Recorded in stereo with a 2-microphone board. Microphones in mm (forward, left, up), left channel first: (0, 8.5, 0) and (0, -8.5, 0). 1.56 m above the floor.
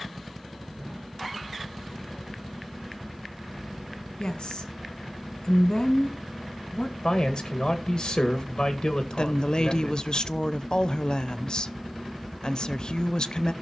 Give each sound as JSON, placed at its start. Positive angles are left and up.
{"t": 4.2, "sound": "a woman speaking", "side_deg": 60, "distance_m": 2.0}
{"t": 7.0, "sound": "a man speaking", "side_deg": 50, "distance_m": 1.6}
{"t": 9.2, "sound": "a woman speaking", "side_deg": 60, "distance_m": 0.6}